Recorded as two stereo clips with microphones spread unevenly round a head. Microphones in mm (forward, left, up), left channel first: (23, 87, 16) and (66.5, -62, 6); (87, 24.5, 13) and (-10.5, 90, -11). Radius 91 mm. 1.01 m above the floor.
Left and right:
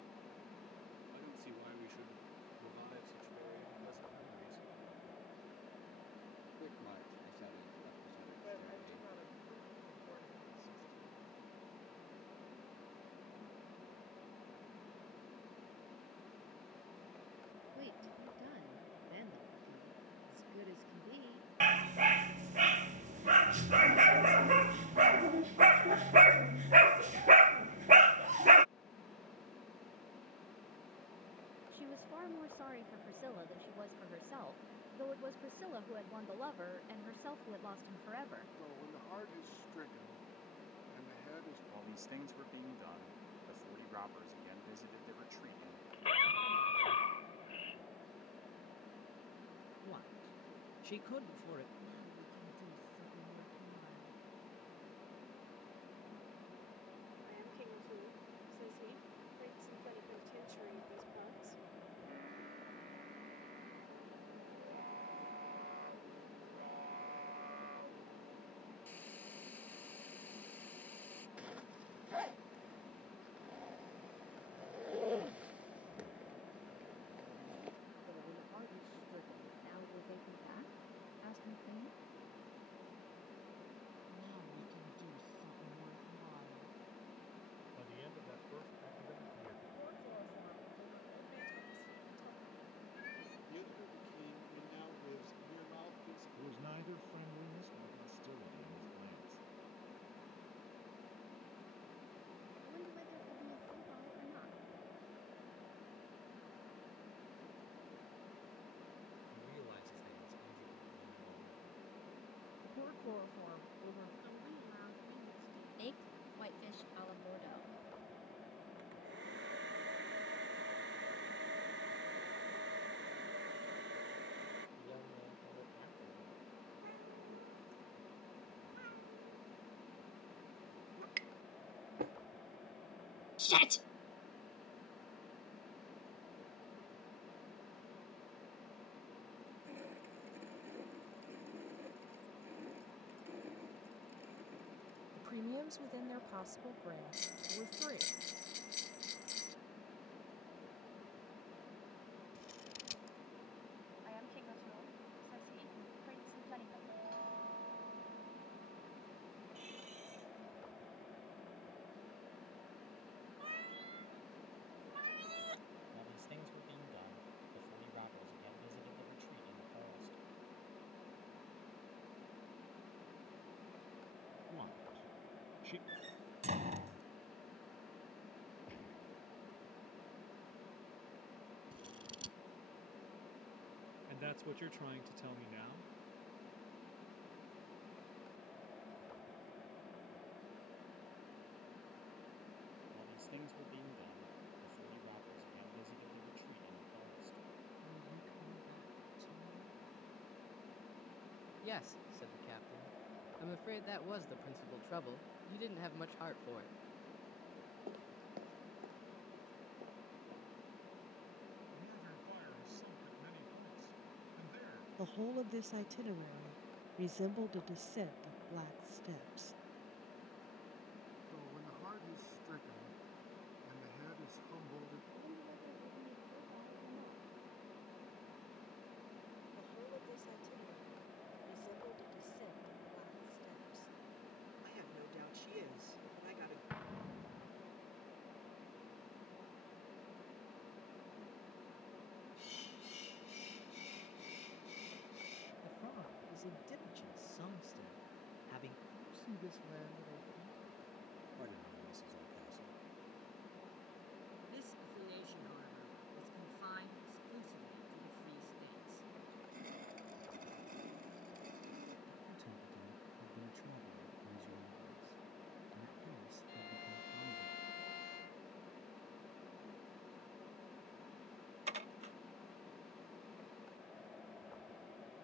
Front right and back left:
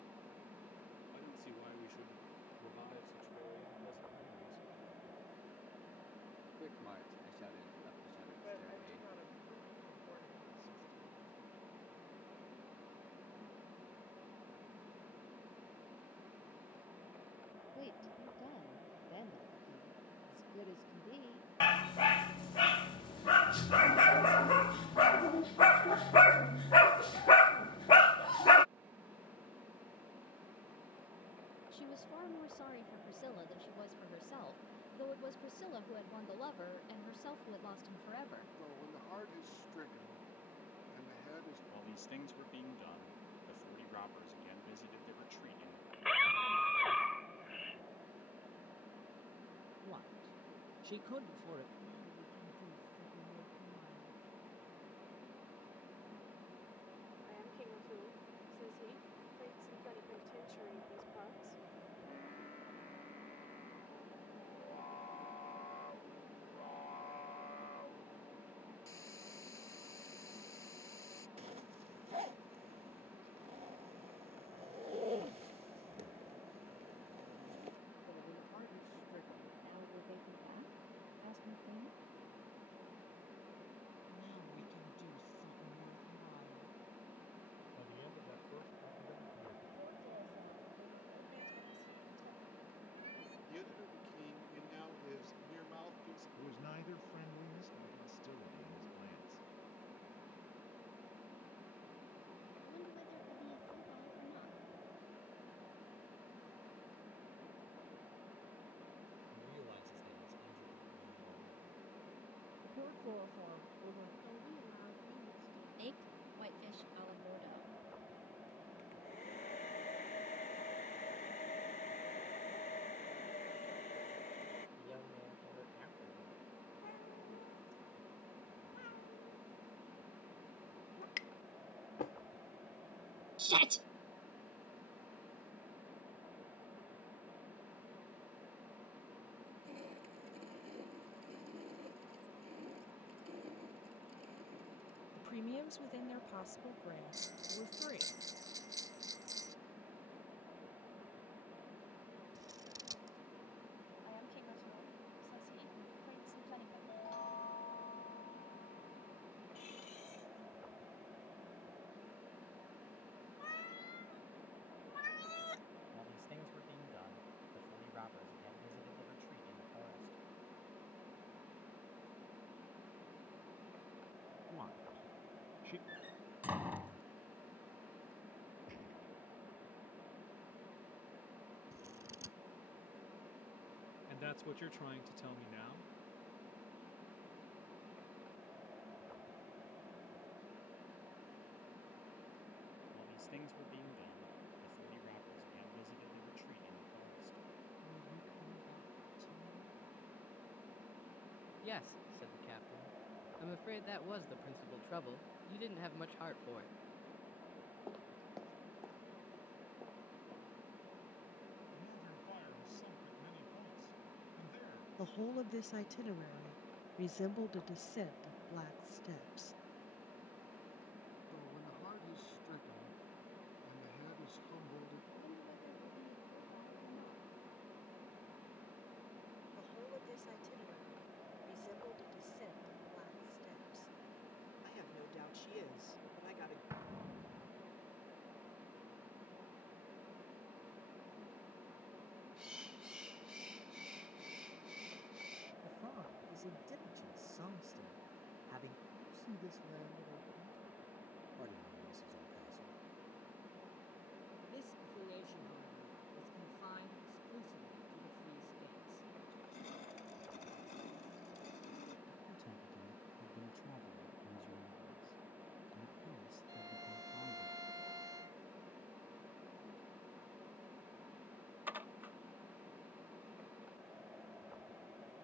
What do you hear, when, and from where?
1.1 s a man speaking: 60° right; by 4.7 s 105° right
6.6 s a man speaking: 65° left
8.4 s a woman speaking: 35° left
17.8 s a woman speaking: 100° right
21.6 s a dog barking: 50° right
31.7 s a woman speaking: 15° right
38.6 s a man speaking: 30° left
41.7 s a man speaking: 5° right
45.9 s a scream: 60° left
49.9 s a man speaking: 120° left
51.8 s a woman speaking: 115° right
57.3 s a woman speaking: 120° right
62.0 s singing: 90° right
68.9 s frying: 30° left
71.4 s a zipper: 155° right
78.1 s a man speaking: 20° right
79.6 s a woman speaking: 140° left
84.1 s a woman speaking: 15° right
87.8 s a man speaking: 10° left
89.7 s a woman speaking: 145° left
91.3 s a cat meowing: 110° left
93.5 s a man speaking: 55° left
96.4 s a man speaking: 35° right
102.6 s a woman speaking: straight ahead
109.3 s a man speaking: 130° left
112.6 s a woman speaking: 135° left
114.2 s a woman speaking: 105° right
115.8 s a woman speaking: 160° left
118.8 s a hair dryer: 80° right
124.8 s a man speaking: 55° left
126.8 s a cat meowing: 60° right
131.2 s tapping: 50° right
133.4 s a shout: 160° left
139.4 s crushing: 155° right
145.2 s a woman speaking: 20° right
147.1 s a bell: 85° left
152.3 s scissors: 90° left
154.1 s a woman speaking: 5° left
156.9 s a chime: 50° right
159.6 s dishes clattering: 35° right
163.4 s a cat meowing: 35° right
165.9 s a man speaking: 135° right
174.5 s a man speaking: 130° right
175.9 s a door slam: 130° right
178.7 s a gunshot: 170° right
181.7 s scissors: 135° right
184.1 s a man speaking: 50° right
192.9 s a man speaking: 20° right
197.8 s a woman speaking: 75° right
201.6 s a man speaking: 45° left
207.9 s footsteps: 105° right; by 211.4 s 130° right
211.7 s a man speaking: 75° right
215.0 s a woman speaking: 55° right
221.3 s a man speaking: 5° right
225.1 s a woman speaking: 45° right
229.6 s a woman speaking: 50° left
234.6 s a man speaking: 65° right
236.7 s an explosion: 155° right
242.4 s a bird: 65° left
245.6 s a man speaking: 115° left
248.9 s a man speaking: 155° right
251.4 s a man speaking: 145° right
254.5 s a man speaking: 105° right
259.2 s crushing: 45° right
262.1 s a man speaking: 95° right
266.5 s a violin: 90° left
271.7 s dishes clattering: 130° right